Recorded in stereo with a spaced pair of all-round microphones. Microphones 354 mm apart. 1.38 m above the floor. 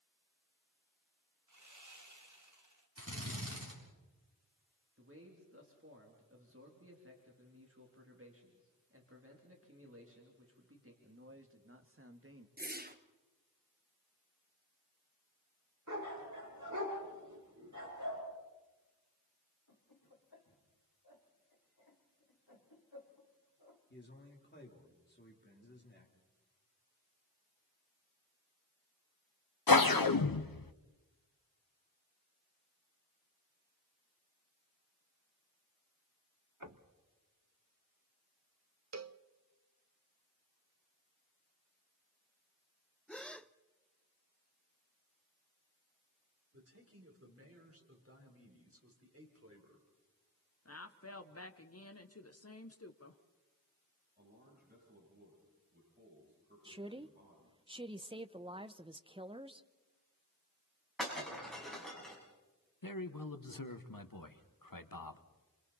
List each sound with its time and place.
1.5 s sawing: 55° right (ahead or behind), 1.8 m
3.0 s a drill: 40° right (ahead or behind), 4.5 m
5.0 s a man speaking: 35° right (ahead or behind), 3 m
11.0 s a man speaking: 35° right (ahead or behind), 1.6 m
12.6 s a whoosh: 25° right (ahead or behind), 1.1 m
15.9 s a dog barking: 55° right (ahead or behind), 7 m
19.7 s laughter: 90° left, 3.5 m
23.9 s a man speaking: 30° left (ahead or behind), 3.5 m
29.7 s a whoosh: 70° left (ahead or behind), 0.7 m
36.6 s knocking: 50° right (ahead or behind), 1.0 m
38.9 s a cowbell: 50° right (ahead or behind), 0.5 m
43.1 s a gasp: 5° left (ahead or behind), 0.5 m
46.5 s a man speaking: 40° right (ahead or behind), 4 m
50.6 s a woman speaking: 45° left (ahead or behind), 0.9 m
54.2 s a man speaking: 25° right (ahead or behind), 9 m
56.6 s a woman speaking: 15° right (ahead or behind), 0.7 m
61.0 s breaking glass: centre (ahead or behind), 6.5 m
62.8 s a man speaking: 65° left (ahead or behind), 1.3 m